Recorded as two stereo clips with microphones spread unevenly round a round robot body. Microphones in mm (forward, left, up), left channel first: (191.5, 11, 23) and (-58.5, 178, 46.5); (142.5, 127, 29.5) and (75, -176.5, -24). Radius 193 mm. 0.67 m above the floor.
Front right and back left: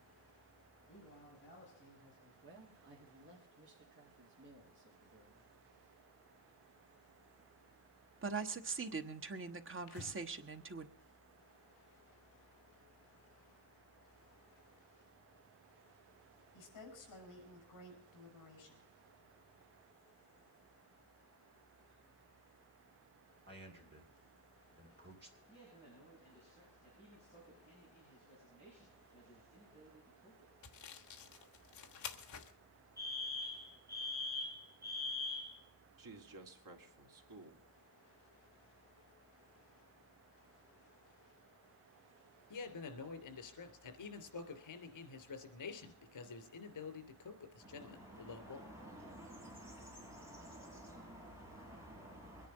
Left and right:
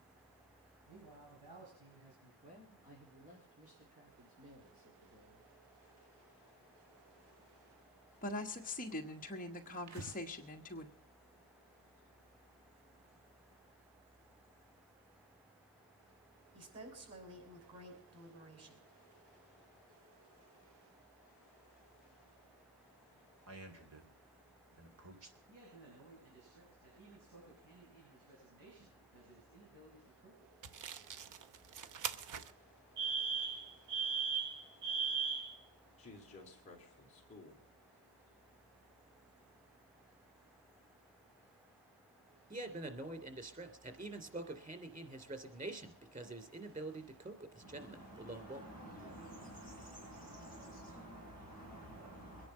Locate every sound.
0.9 s a man speaking: 120° right, 5.5 m
2.4 s a man speaking: 160° right, 2 m
8.2 s a woman speaking: 140° left, 1.2 m
9.9 s breathing: 65° right, 1.7 m
16.5 s a woman speaking: 65° right, 6 m
23.5 s a man speaking: 150° right, 2.5 m
25.5 s a man speaking: 130° right, 7 m
30.6 s sawing: 80° right, 1.1 m
33.0 s a fire alarm: 130° right, 4 m
36.0 s a man speaking: 155° left, 2.5 m
42.5 s a man speaking: 40° right, 3 m
47.6 s a bird: 155° right, 7.5 m